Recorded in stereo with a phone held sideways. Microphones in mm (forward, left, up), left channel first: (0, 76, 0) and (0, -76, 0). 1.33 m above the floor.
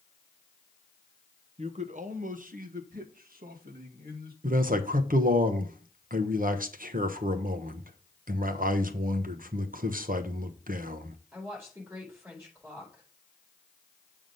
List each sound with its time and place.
1.6 s a man speaking: 45° right (ahead or behind), 1.0 m; by 4.3 s 85° right, 2 m
4.4 s a man speaking: 70° right (ahead or behind), 1.0 m
11.3 s a woman speaking: 15° right (ahead or behind), 5 m